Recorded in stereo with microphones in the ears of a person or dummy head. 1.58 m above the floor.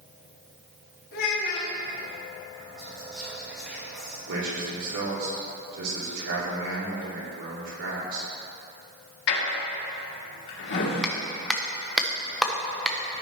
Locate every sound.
1.1 s a child speaking: 70° left (ahead or behind), 1.8 m
2.8 s whispering: 5° right (ahead or behind), 2.0 m
4.3 s a man speaking: 80° right, 2.5 m
9.3 s a drawer: 70° left (ahead or behind), 2.0 m
11.0 s a clap: 5° right (ahead or behind), 0.7 m